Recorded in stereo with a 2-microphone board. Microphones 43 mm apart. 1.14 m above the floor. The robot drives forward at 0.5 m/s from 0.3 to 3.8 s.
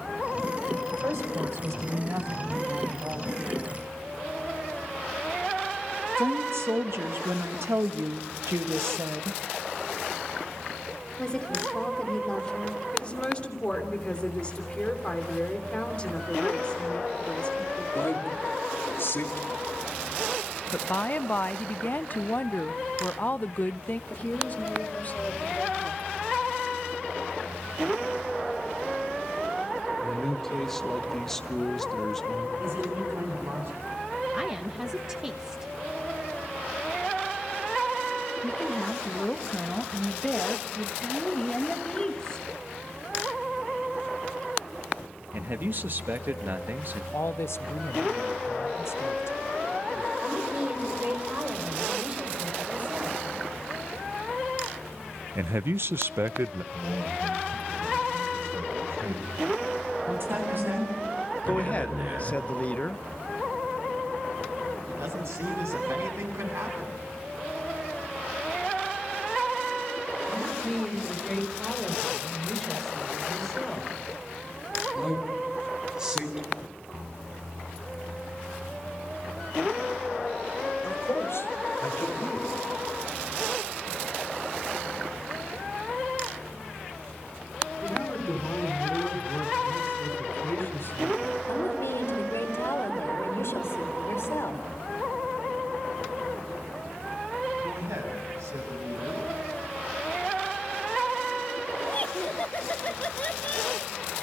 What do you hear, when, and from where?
0.9 s a woman speaking: 85° right, 5 m; by 3.4 s 75° right (ahead or behind), 5.5 m
6.2 s a woman speaking: 70° right (ahead or behind), 1.6 m
11.2 s a woman speaking: 20° left (ahead or behind), 2.5 m
12.9 s a woman speaking: 25° left (ahead or behind), 3 m
17.9 s a man speaking: 60° left (ahead or behind), 2.5 m
20.7 s a woman speaking: 40° left (ahead or behind), 0.6 m
24.1 s a woman speaking: 40° left (ahead or behind), 2 m
30.0 s a man speaking: 10° left (ahead or behind), 1.5 m
32.6 s a man speaking: 65° right (ahead or behind), 10 m
34.3 s a woman speaking: 15° right (ahead or behind), 1.1 m
38.4 s a woman speaking: 20° left (ahead or behind), 1.8 m
45.3 s a man speaking: 50° right (ahead or behind), 1.4 m
47.1 s a man speaking: 65° left (ahead or behind), 0.7 m
50.2 s a woman speaking: 35° right (ahead or behind), 5.5 m
55.4 s a man speaking: 60° right (ahead or behind), 0.5 m
56.7 s a man speaking: 55° right (ahead or behind), 4 m
60.1 s a man speaking: 50° right (ahead or behind), 9.5 m
61.5 s a man speaking: 30° left (ahead or behind), 0.8 m
64.9 s a man speaking: 80° right, 8.5 m
70.3 s a woman speaking: 5° left (ahead or behind), 5 m
75.0 s a man speaking: 15° right (ahead or behind), 7.5 m
80.8 s a man speaking: 75° left (ahead or behind), 5.5 m
87.8 s a man speaking: 55° left (ahead or behind), 4 m
91.5 s a woman speaking: 70° left (ahead or behind), 4.5 m
97.6 s a man speaking: 80° right, 8 m
101.8 s laughter: 35° left (ahead or behind), 0.9 m